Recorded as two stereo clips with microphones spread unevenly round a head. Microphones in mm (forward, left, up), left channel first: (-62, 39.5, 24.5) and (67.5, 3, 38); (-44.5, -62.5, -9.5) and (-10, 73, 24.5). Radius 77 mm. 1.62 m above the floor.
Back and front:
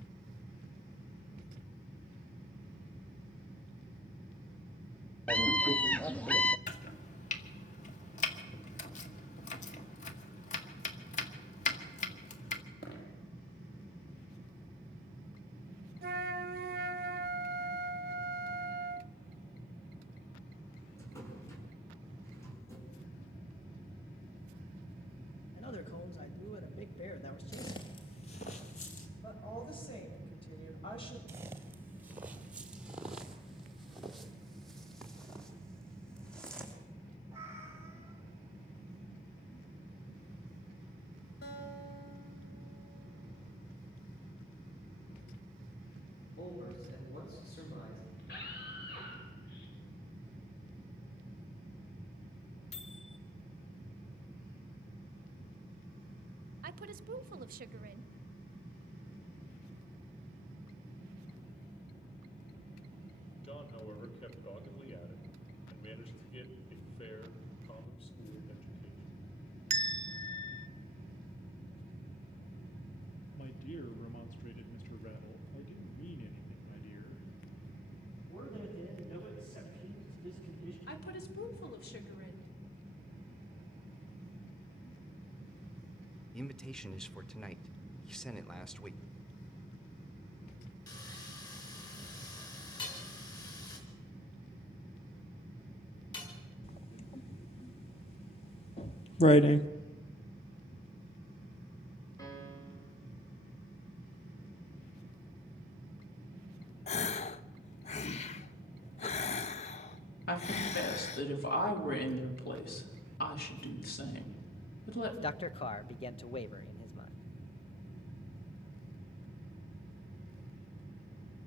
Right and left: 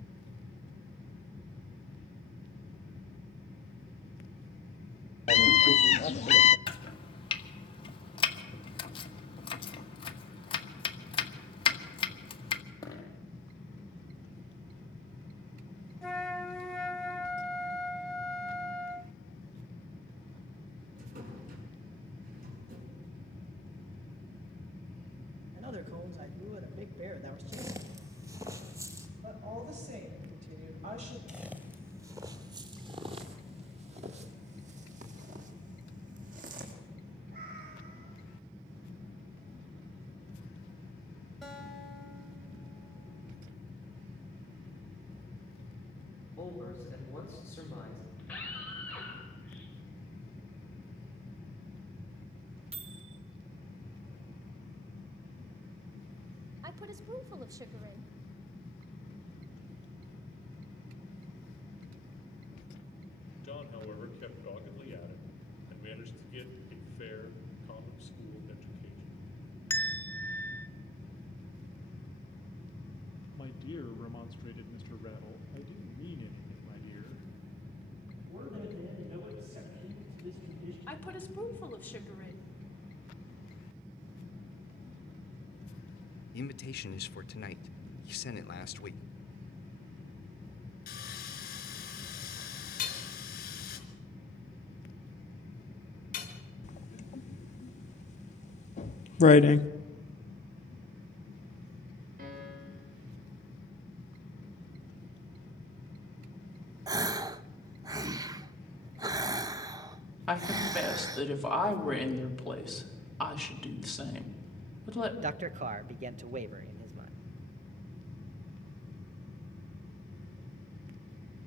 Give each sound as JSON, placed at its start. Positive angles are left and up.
{"t": 5.3, "sound": "a scream", "azimuth_deg": -115, "distance_m": 0.5}
{"t": 6.7, "sound": "chopping", "azimuth_deg": -155, "distance_m": 1.9}
{"t": 12.8, "sound": "a dropped coin", "azimuth_deg": -175, "distance_m": 5.0}
{"t": 16.0, "sound": "a flute", "azimuth_deg": -10, "distance_m": 0.6}
{"t": 20.9, "sound": "a drawer", "azimuth_deg": 95, "distance_m": 7.0}
{"t": 25.5, "sound": "a man speaking", "azimuth_deg": 120, "distance_m": 3.0}
{"t": 27.5, "sound": "footsteps", "azimuth_deg": 105, "distance_m": 2.0}
{"t": 29.2, "sound": "a woman speaking", "azimuth_deg": 110, "distance_m": 7.5}
{"t": 31.3, "sound": "footsteps", "azimuth_deg": 25, "distance_m": 1.8}
{"t": 37.3, "sound": "a cat meowing", "azimuth_deg": 55, "distance_m": 6.5}
{"t": 41.4, "sound": "a guitar", "azimuth_deg": 160, "distance_m": 5.5}
{"t": 46.4, "sound": "a man speaking", "azimuth_deg": 180, "distance_m": 6.5}
{"t": 48.2, "sound": "a scream", "azimuth_deg": 175, "distance_m": 9.0}
{"t": 52.7, "sound": "a microwave", "azimuth_deg": 120, "distance_m": 1.9}
{"t": 56.6, "sound": "a woman speaking", "azimuth_deg": 5, "distance_m": 0.8}
{"t": 63.4, "sound": "a man speaking", "azimuth_deg": -145, "distance_m": 3.5}
{"t": 69.7, "sound": "a bell", "azimuth_deg": -20, "distance_m": 0.7}
{"t": 73.4, "sound": "a man speaking", "azimuth_deg": -160, "distance_m": 1.4}
{"t": 78.2, "sound": "a man speaking", "azimuth_deg": 115, "distance_m": 9.5}
{"t": 80.9, "sound": "a woman speaking", "azimuth_deg": 175, "distance_m": 4.0}
{"t": 86.3, "sound": "a man speaking", "azimuth_deg": -110, "distance_m": 0.8}
{"t": 90.9, "sound": "sawing", "azimuth_deg": -130, "distance_m": 4.5}
{"t": 92.8, "sound": "hammering", "azimuth_deg": -135, "distance_m": 5.5}
{"t": 96.6, "sound": "writing", "azimuth_deg": -145, "distance_m": 0.9}
{"t": 102.2, "sound": "a piano", "azimuth_deg": 95, "distance_m": 6.0}
{"t": 106.9, "sound": "a gasp", "azimuth_deg": 125, "distance_m": 0.7}
{"t": 110.3, "sound": "a woman speaking", "azimuth_deg": 165, "distance_m": 4.5}
{"t": 115.2, "sound": "a man speaking", "azimuth_deg": 115, "distance_m": 0.9}